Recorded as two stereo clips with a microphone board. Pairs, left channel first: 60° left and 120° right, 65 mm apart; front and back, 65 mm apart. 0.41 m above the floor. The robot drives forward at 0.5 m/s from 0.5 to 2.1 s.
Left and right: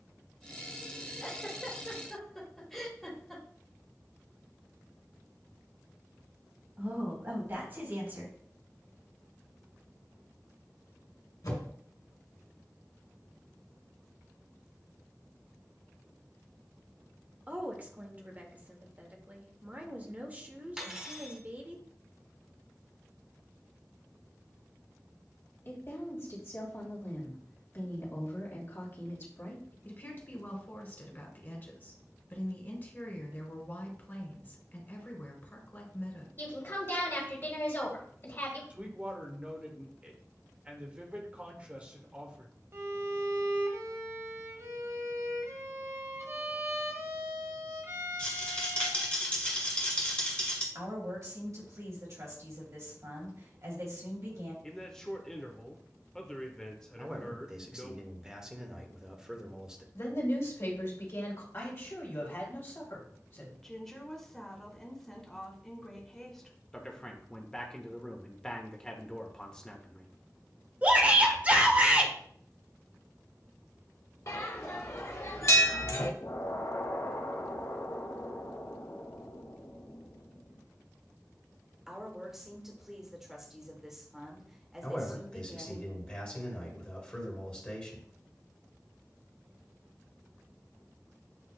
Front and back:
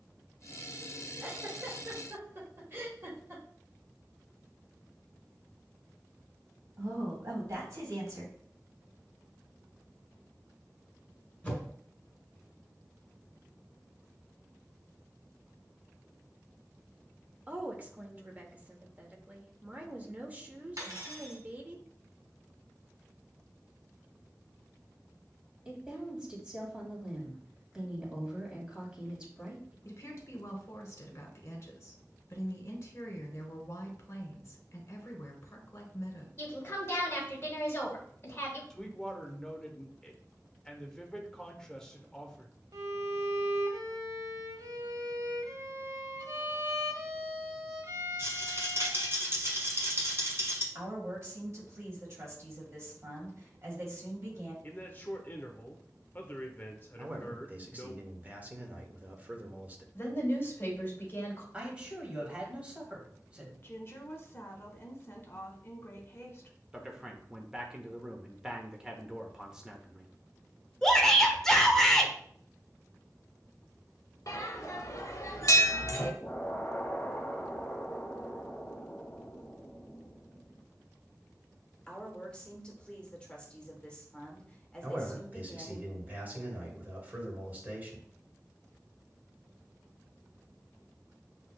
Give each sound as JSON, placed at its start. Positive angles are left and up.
{"t": 1.2, "sound": "a giggle", "azimuth_deg": 125, "distance_m": 1.5}
{"t": 6.8, "sound": "a woman speaking", "azimuth_deg": -170, "distance_m": 2.5}
{"t": 11.4, "sound": "a whoosh", "azimuth_deg": 70, "distance_m": 1.8}
{"t": 17.5, "sound": "a woman speaking", "azimuth_deg": -150, "distance_m": 0.8}
{"t": 20.8, "sound": "cutlery clinking", "azimuth_deg": 160, "distance_m": 1.7}
{"t": 25.6, "sound": "a woman speaking", "azimuth_deg": 105, "distance_m": 2.0}
{"t": 29.9, "sound": "a woman speaking", "azimuth_deg": 10, "distance_m": 1.3}
{"t": 36.4, "sound": "a woman speaking", "azimuth_deg": 30, "distance_m": 1.4}
{"t": 38.7, "sound": "a man speaking", "azimuth_deg": -75, "distance_m": 0.8}
{"t": 42.7, "sound": "a violin", "azimuth_deg": -165, "distance_m": 0.6}
{"t": 48.2, "sound": "a rattle", "azimuth_deg": 130, "distance_m": 1.5}
{"t": 50.8, "sound": "a woman speaking", "azimuth_deg": -145, "distance_m": 2.5}
{"t": 54.6, "sound": "a man speaking", "azimuth_deg": -15, "distance_m": 0.8}
{"t": 57.0, "sound": "a man speaking", "azimuth_deg": 175, "distance_m": 0.8}
{"t": 59.9, "sound": "a woman speaking", "azimuth_deg": 45, "distance_m": 1.9}
{"t": 61.5, "sound": "a man speaking", "azimuth_deg": 110, "distance_m": 1.7}
{"t": 63.6, "sound": "a woman speaking", "azimuth_deg": -25, "distance_m": 1.1}
{"t": 66.7, "sound": "a man speaking", "azimuth_deg": 120, "distance_m": 0.8}
{"t": 70.8, "sound": "a shout", "azimuth_deg": -80, "distance_m": 0.8}
{"t": 74.3, "sound": "a bell", "azimuth_deg": 25, "distance_m": 0.7}
{"t": 76.2, "sound": "an explosion", "azimuth_deg": 55, "distance_m": 0.7}
{"t": 81.9, "sound": "a woman speaking", "azimuth_deg": -50, "distance_m": 1.0}
{"t": 84.8, "sound": "a man speaking", "azimuth_deg": 130, "distance_m": 2.0}